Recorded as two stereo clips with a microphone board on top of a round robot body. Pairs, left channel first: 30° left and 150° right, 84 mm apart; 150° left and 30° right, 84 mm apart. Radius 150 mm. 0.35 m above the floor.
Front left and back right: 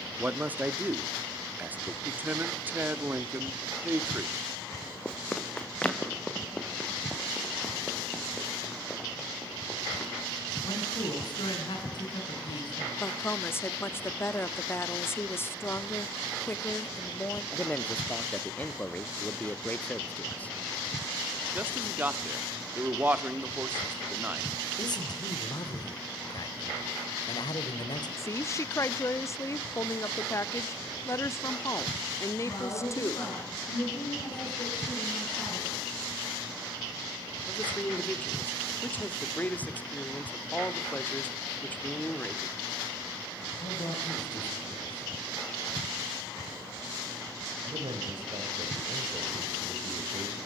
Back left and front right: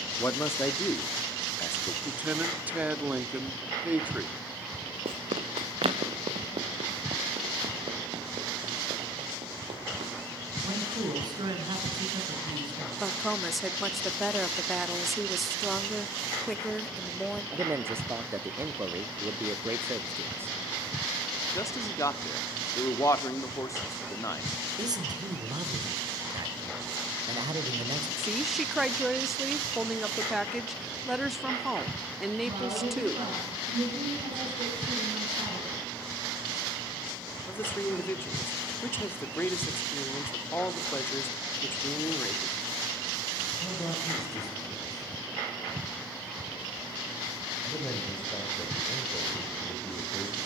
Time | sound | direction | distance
0.2 | a man speaking | 165° left | 1.2 m
2.0 | a man speaking | 90° right | 1.3 m
5.0 | running footsteps | 45° right | 1.5 m
10.6 | a man speaking | 5° left | 6 m
13.0 | a woman speaking | 60° left | 1.0 m
17.5 | a man speaking | 20° right | 0.9 m
21.6 | a man speaking | 155° left | 1.6 m
24.8 | a man speaking | 5° left | 2.5 m
28.2 | a woman speaking | 55° left | 0.9 m
32.5 | a woman speaking | 5° right | 7.5 m
37.5 | a man speaking | 95° left | 1.7 m
43.6 | a man speaking | 65° left | 9 m
47.6 | a man speaking | 130° right | 4 m